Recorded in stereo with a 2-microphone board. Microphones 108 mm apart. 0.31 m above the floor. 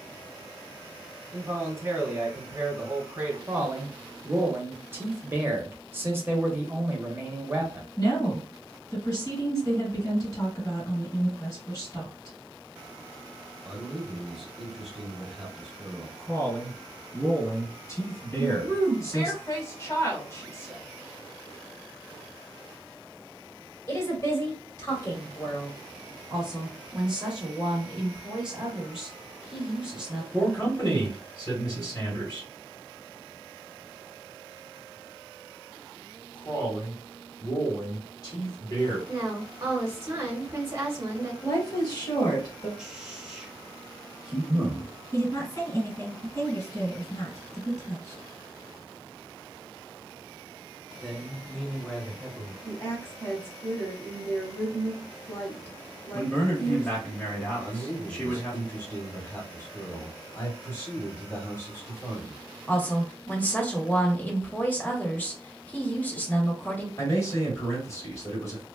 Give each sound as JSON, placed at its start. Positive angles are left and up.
{"t": 1.3, "sound": "a man speaking", "side_deg": -25, "distance_m": 1.6}
{"t": 3.5, "sound": "a man speaking", "side_deg": -20, "distance_m": 0.9}
{"t": 8.0, "sound": "a woman speaking", "side_deg": 35, "distance_m": 1.9}
{"t": 13.7, "sound": "a man speaking", "side_deg": -5, "distance_m": 1.1}
{"t": 16.2, "sound": "a man speaking", "side_deg": 35, "distance_m": 1.8}
{"t": 18.4, "sound": "a woman speaking", "side_deg": 25, "distance_m": 1.2}
{"t": 23.9, "sound": "a woman speaking", "side_deg": 25, "distance_m": 1.6}
{"t": 26.3, "sound": "a woman speaking", "side_deg": -10, "distance_m": 1.0}
{"t": 30.3, "sound": "a man speaking", "side_deg": 35, "distance_m": 1.8}
{"t": 36.4, "sound": "a man speaking", "side_deg": 40, "distance_m": 1.1}
{"t": 39.1, "sound": "a woman speaking", "side_deg": -30, "distance_m": 1.2}
{"t": 41.4, "sound": "a woman speaking", "side_deg": 40, "distance_m": 1.0}
{"t": 42.8, "sound": "a man speaking", "side_deg": -10, "distance_m": 0.8}
{"t": 45.1, "sound": "a woman speaking", "side_deg": 35, "distance_m": 1.8}
{"t": 51.0, "sound": "a man speaking", "side_deg": 5, "distance_m": 1.0}
{"t": 52.6, "sound": "a woman speaking", "side_deg": 35, "distance_m": 1.2}
{"t": 56.1, "sound": "a man speaking", "side_deg": 15, "distance_m": 1.1}
{"t": 57.6, "sound": "a man speaking", "side_deg": 30, "distance_m": 1.7}
{"t": 62.7, "sound": "a woman speaking", "side_deg": 15, "distance_m": 0.9}
{"t": 67.0, "sound": "a man speaking", "side_deg": 30, "distance_m": 1.3}